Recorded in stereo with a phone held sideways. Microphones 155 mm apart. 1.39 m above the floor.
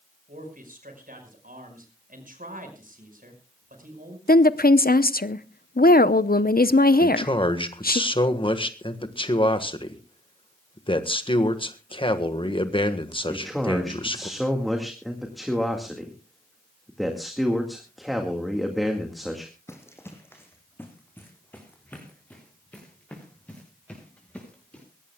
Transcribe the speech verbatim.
Orpheus stretched out his arms and tried to seize her, but he only... Then the prince asked her, "Where, old woman, is my hair?" Charged with she... so much impetuosity that Stuart's cavalry abandoned such dangerous so much impetuosity that Stuart's cavalry abandoned such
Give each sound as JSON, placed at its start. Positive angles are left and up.
{"t": 0.3, "sound": "a man speaking", "side_deg": -65, "distance_m": 5.0}
{"t": 4.3, "sound": "a woman speaking", "side_deg": 75, "distance_m": 0.7}
{"t": 7.0, "sound": "a man speaking", "side_deg": 35, "distance_m": 1.5}
{"t": 13.3, "sound": "a man speaking", "side_deg": 0, "distance_m": 1.9}
{"t": 19.7, "sound": "running footsteps", "side_deg": 20, "distance_m": 2.5}